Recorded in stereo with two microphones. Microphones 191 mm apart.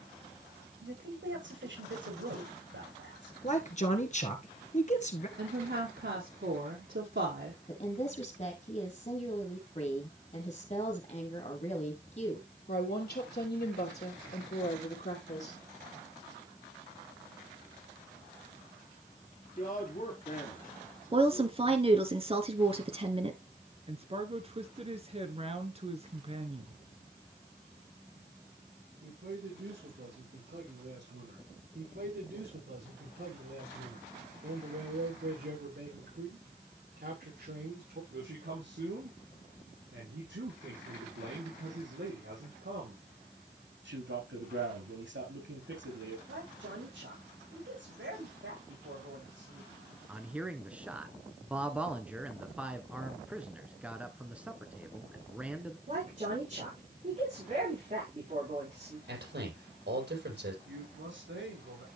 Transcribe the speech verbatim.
You think they have sufficient bits of rope that fast? Like Johnny Chuck, he gets... And from half past four till five. But in this respect, he is singularly free, and his spells of anger are really few. Fry one chopped onion in butter and pour over the crackers. Good work there. Boil some fine noodles in salted water for ten minutes. And Spargo twisted his head round to his companion. You played the deuce with us in Kentucky last winter. You played the deuce with us in Kentucky last winter. Owned the railroad bridge over Baker Creek. Captured trains. Will she come soon? And he too thinks me to blame because his lady hasn't come. She dropped to the ground when he sat looking fixedly at like Johnny Chuck. He gets very fat before going to sleep. On hearing the shot, Bob Ollinger and the five armed prisoners got up from the supper table and ran to the... Like Johnny Chuck, he gets very fat before going to sleep. At length, all differences... You must stay, Robert.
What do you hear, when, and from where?
0.8 s a man speaking: 80° right, 7.5 m
3.4 s a man speaking: 40° left (ahead or behind), 1.5 m
5.4 s a woman speaking: 70° right (ahead or behind), 3.5 m
7.7 s a woman speaking: 35° left (ahead or behind), 3.5 m
12.7 s a woman speaking: 50° left (ahead or behind), 2 m
19.6 s a man speaking: 45° left (ahead or behind), 2.5 m
21.1 s a woman speaking: 30° right (ahead or behind), 1.2 m
23.9 s a man speaking: 30° right (ahead or behind), 1.4 m
29.0 s a man speaking: 70° right (ahead or behind), 5.5 m
31.8 s a man speaking: 60° right (ahead or behind), 6.5 m
38.1 s a man speaking: 70° right (ahead or behind), 4.5 m
43.9 s a man speaking: 75° right (ahead or behind), 5 m
46.3 s a man speaking: 75° right (ahead or behind), 7.5 m
50.1 s a man speaking: 5° right (ahead or behind), 1.1 m
55.9 s a man speaking: 40° right (ahead or behind), 6.5 m
59.1 s a man speaking: 65° right (ahead or behind), 4.5 m
60.6 s a man speaking: 80° right, 6.5 m